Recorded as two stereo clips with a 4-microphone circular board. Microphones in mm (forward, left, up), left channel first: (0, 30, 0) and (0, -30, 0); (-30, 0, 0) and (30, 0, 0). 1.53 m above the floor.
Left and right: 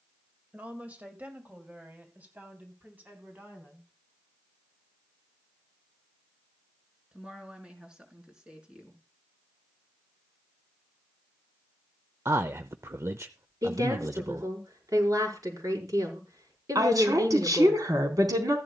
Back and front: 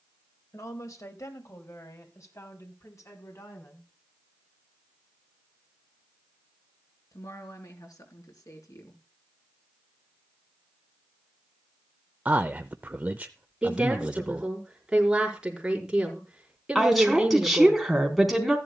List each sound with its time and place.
0.5 s a woman speaking: 155° right, 1.9 m; by 3.9 s 150° right, 4.5 m
7.1 s a woman speaking: 165° right, 4 m
12.2 s a man speaking: 60° right, 0.6 m
13.6 s a woman speaking: 75° right, 5 m
16.8 s a woman speaking: 90° right, 4 m